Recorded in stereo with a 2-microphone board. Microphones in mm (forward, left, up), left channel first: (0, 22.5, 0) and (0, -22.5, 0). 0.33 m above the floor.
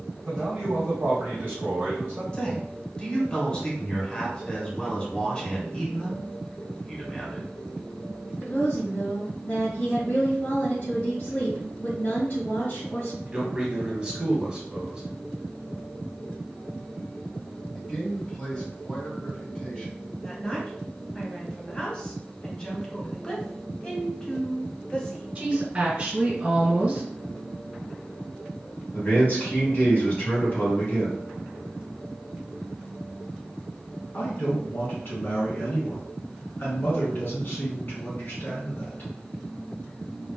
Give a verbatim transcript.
The value of the property destroyed was nothing. Do you fellows keep your hats as well as wash and eat them? He demanded. Supposing, though, that he had really fallen into a deep sleep, with none to watch or... You don't read them in the school, I suppose. It gave the place quite a reputation. That night, I ran from the house and jumped over the cliff into the sea. She's actually almost... The man's keen gaze was turned upon him again. I don't want to marry anyone, and Mother doesn't seem to understand that.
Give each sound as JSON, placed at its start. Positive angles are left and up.
{"t": 0.2, "sound": "a man speaking", "side_deg": -45, "distance_m": 1.6}
{"t": 2.3, "sound": "a man speaking", "side_deg": 20, "distance_m": 1.0}
{"t": 8.4, "sound": "a woman speaking", "side_deg": 45, "distance_m": 1.5}
{"t": 13.2, "sound": "a man speaking", "side_deg": -25, "distance_m": 1.3}
{"t": 17.8, "sound": "a man speaking", "side_deg": 15, "distance_m": 2.0}
{"t": 20.2, "sound": "a woman speaking", "side_deg": 10, "distance_m": 0.9}
{"t": 25.4, "sound": "a woman speaking", "side_deg": -25, "distance_m": 1.4}
{"t": 28.9, "sound": "a man speaking", "side_deg": 40, "distance_m": 2.0}
{"t": 34.1, "sound": "a man speaking", "side_deg": 45, "distance_m": 1.7}